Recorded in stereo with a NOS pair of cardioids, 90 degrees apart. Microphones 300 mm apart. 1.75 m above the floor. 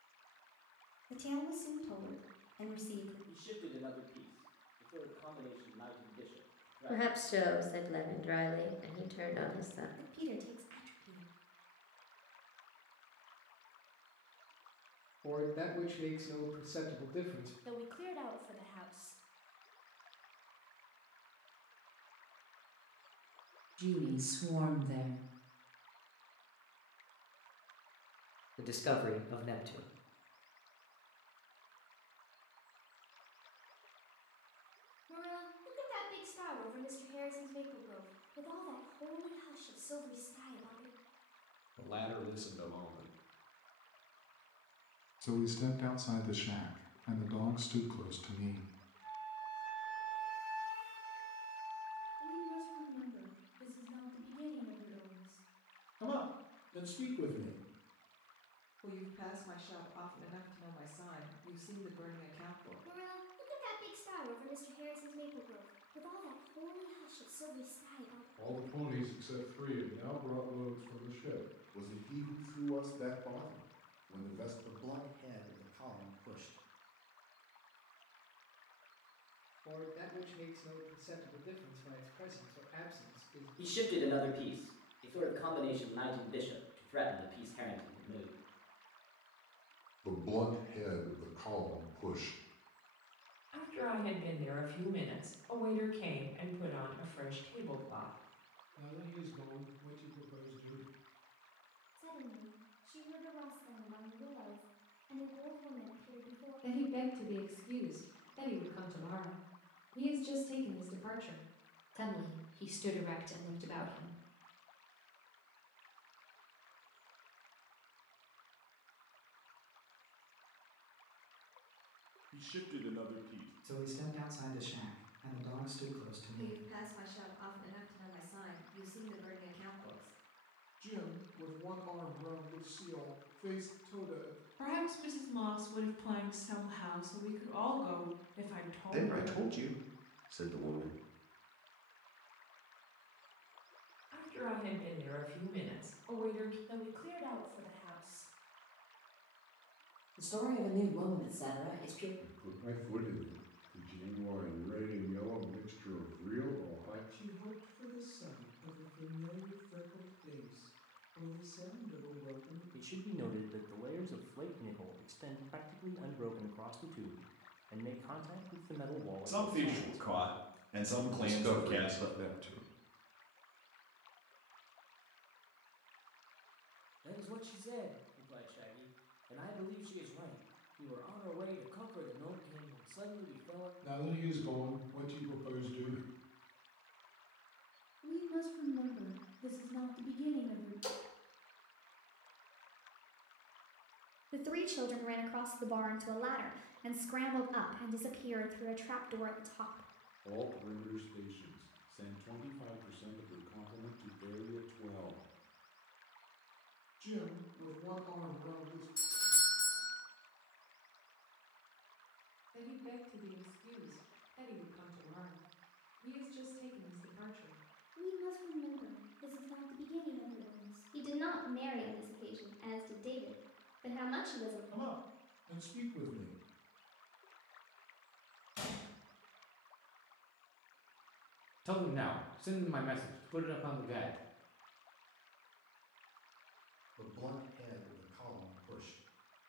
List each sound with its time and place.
1.1 s a woman speaking: 55° left, 0.8 m
3.3 s a man speaking: 25° right, 1.1 m
6.9 s a woman speaking: 35° left, 0.6 m
10.0 s a woman speaking: 60° right, 0.7 m
15.2 s a man speaking: 10° left, 0.6 m
17.6 s a woman speaking: straight ahead, 0.7 m
23.8 s a woman speaking: 30° right, 0.7 m
28.6 s a man speaking: 35° left, 0.6 m
35.1 s a woman speaking: 10° left, 1.4 m
41.8 s a man speaking: 55° left, 0.7 m
45.2 s a man speaking: 65° left, 0.8 m
49.0 s a flute: 5° right, 0.9 m
52.2 s a woman speaking: 20° left, 1.6 m
56.0 s a man speaking: 45° left, 1.6 m
58.8 s a woman speaking: 15° left, 0.8 m
62.9 s a woman speaking: 30° right, 1.0 m
68.4 s a man speaking: 15° right, 1.8 m
71.7 s a man speaking: 10° left, 1.2 m
74.6 s a man speaking: 30° right, 0.7 m
79.7 s a man speaking: 25° left, 0.8 m
83.6 s a man speaking: 35° left, 1.5 m
90.0 s a man speaking: 10° left, 1.5 m
93.5 s a woman speaking: 20° left, 1.6 m
98.8 s a man speaking: 40° right, 1.5 m
102.0 s a woman speaking: 25° right, 1.9 m
106.6 s a woman speaking: 15° left, 1.1 m
112.0 s a woman speaking: 20° left, 1.1 m
122.3 s a man speaking: 40° right, 0.5 m
123.6 s a man speaking: 65° right, 1.2 m
126.4 s a woman speaking: 40° right, 1.5 m
130.8 s a woman speaking: 5° left, 1.0 m
134.6 s a woman speaking: 50° left, 1.0 m
138.9 s a man speaking: 60° right, 0.8 m
144.1 s a woman speaking: 5° right, 1.8 m
146.7 s a woman speaking: 20° right, 1.8 m
150.2 s a woman speaking: 10° left, 1.1 m
152.2 s a man speaking: 20° right, 1.2 m
157.1 s a woman speaking: 30° left, 1.6 m
162.7 s a man speaking: 10° right, 0.5 m
169.3 s a man speaking: 55° right, 0.9 m
171.1 s a man speaking: 50° right, 0.7 m
177.0 s a man speaking: 15° right, 0.6 m
183.8 s a man speaking: 20° left, 1.7 m
188.0 s a woman speaking: 10° left, 0.9 m
190.8 s a splash: 25° left, 1.3 m
194.3 s a woman speaking: 25° right, 0.5 m
200.2 s a man speaking: 20° left, 0.9 m
207.0 s a woman speaking: 20° right, 1.7 m
209.0 s a doorbell: 15° left, 1.1 m
212.5 s a woman speaking: 20° right, 1.8 m
218.0 s a woman speaking: 15° right, 1.6 m
220.9 s a woman speaking: 5° right, 1.9 m
224.7 s a man speaking: 65° right, 1.3 m
228.6 s a gunshot: 55° left, 0.8 m
231.7 s a man speaking: straight ahead, 0.7 m
237.0 s a man speaking: 45° right, 1.3 m